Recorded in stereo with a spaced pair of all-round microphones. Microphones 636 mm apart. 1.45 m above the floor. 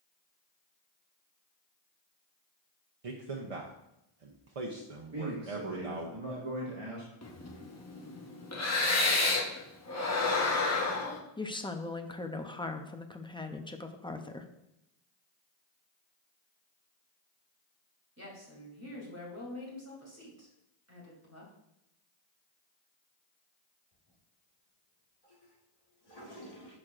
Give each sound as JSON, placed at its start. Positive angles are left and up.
{"t": 3.0, "sound": "a man speaking", "side_deg": -65, "distance_m": 0.7}
{"t": 5.1, "sound": "a man speaking", "side_deg": -50, "distance_m": 1.5}
{"t": 7.2, "sound": "breathing", "side_deg": 25, "distance_m": 1.2}
{"t": 11.4, "sound": "a woman speaking", "side_deg": 10, "distance_m": 0.5}
{"t": 18.2, "sound": "a woman speaking", "side_deg": -25, "distance_m": 3.0}
{"t": 23.9, "sound": "a toilet flushing", "side_deg": 75, "distance_m": 1.7}